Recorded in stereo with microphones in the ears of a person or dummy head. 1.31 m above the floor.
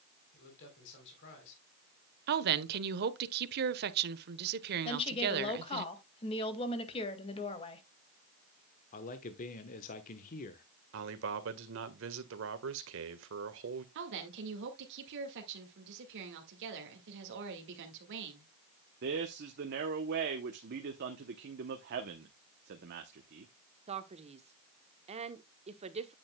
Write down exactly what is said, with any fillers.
He looked up in some surprise. How then can you hope to keep your affection from disappearing then altogether? Then she gave a low call, it... and the old woman appeared in the doorway. I like a band as I can hear. Ali Baba did not visit the robber's cave for a whole... How then can you hope to keep your affection from disappearing altogether if it has already begun to wane? This is the narrow way which leadeth unto the kingdom of heaven, said the master thief. Socrates, and if a diff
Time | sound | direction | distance
0.3 | a man speaking | 60° left (ahead or behind) | 3.5 m
2.3 | a woman speaking | 55° right (ahead or behind) | 1.0 m
4.8 | a woman speaking | 30° left (ahead or behind) | 2 m
8.9 | a man speaking | 40° left (ahead or behind) | 1.0 m
10.9 | a man speaking | 65° right (ahead or behind) | 1.4 m
13.9 | a woman speaking | 65° right (ahead or behind) | 1.9 m
19.0 | a man speaking | 50° right (ahead or behind) | 0.9 m
23.9 | a man speaking | 30° right (ahead or behind) | 1.0 m